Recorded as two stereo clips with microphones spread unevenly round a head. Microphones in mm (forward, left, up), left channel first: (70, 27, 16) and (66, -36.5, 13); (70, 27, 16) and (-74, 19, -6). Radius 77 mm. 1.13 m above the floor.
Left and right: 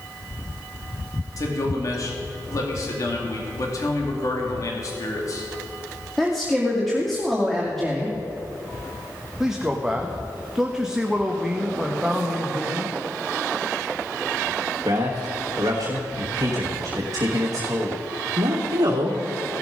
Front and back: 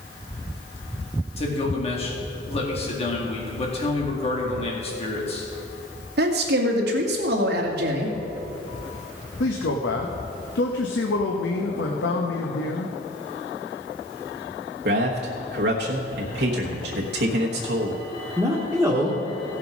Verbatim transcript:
Said Gilgamesh, "Let me sit down and weep, but tell me regarding the land of spirits." And Skimmer the tree swallow, added Jenny. "Please go back. Don't you see what will be if I found you here?" Graft, corruption, and patronage had taken its toll. No, no.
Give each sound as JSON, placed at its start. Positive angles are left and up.
{"t": 1.4, "sound": "a man speaking", "azimuth_deg": 55, "distance_m": 2.0}
{"t": 6.2, "sound": "a man speaking", "azimuth_deg": 175, "distance_m": 1.9}
{"t": 9.4, "sound": "a man speaking", "azimuth_deg": -10, "distance_m": 1.0}
{"t": 14.8, "sound": "a man speaking", "azimuth_deg": -155, "distance_m": 1.1}
{"t": 18.4, "sound": "a woman speaking", "azimuth_deg": -100, "distance_m": 1.4}